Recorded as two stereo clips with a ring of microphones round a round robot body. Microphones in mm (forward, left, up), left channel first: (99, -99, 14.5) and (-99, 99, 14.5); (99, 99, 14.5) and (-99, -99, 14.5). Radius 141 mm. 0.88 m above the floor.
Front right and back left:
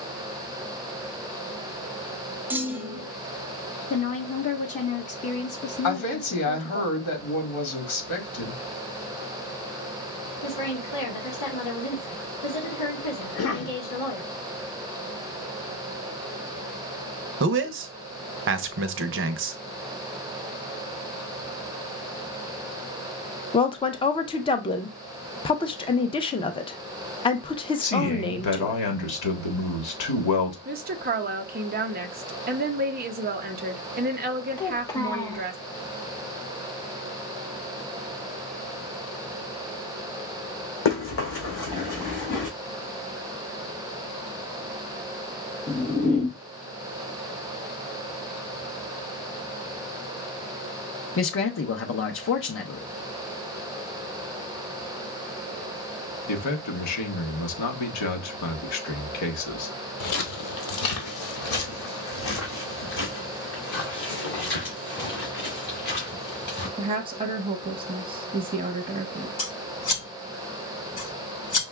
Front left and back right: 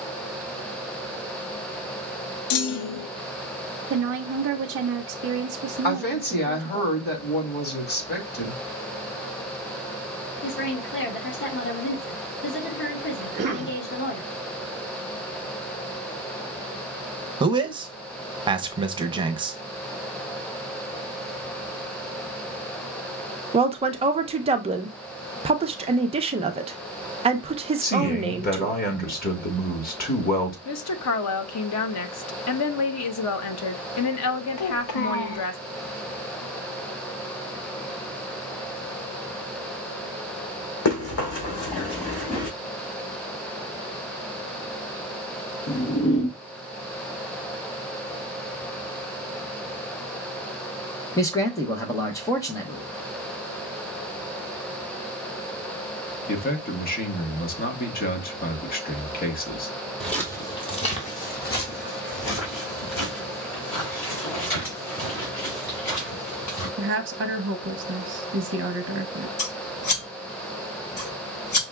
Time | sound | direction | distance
2.5 | a clunk | 50° left | 0.5 m
3.9 | a woman speaking | 105° right | 0.7 m
5.8 | a woman speaking | 15° right | 2 m
10.4 | a woman speaking | 10° right | 1.8 m
13.2 | a cough | 75° right | 0.9 m
17.4 | a man speaking | 155° left | 0.7 m
23.5 | a woman speaking | 95° right | 0.6 m
27.8 | a man speaking | 20° right | 1.6 m
30.6 | a woman speaking | 75° left | 0.8 m
34.6 | a child speaking | 35° left | 1.2 m
40.9 | running footsteps | 5° left | 3.5 m
45.7 | a whoosh | 10° left | 1.0 m
51.2 | a man speaking | 30° right | 0.8 m
56.3 | a man speaking | 15° right | 1.1 m
60.0 | footsteps | 45° right | 1.2 m
66.8 | a woman speaking | 160° right | 0.8 m
69.4 | scissors | straight ahead | 4.5 m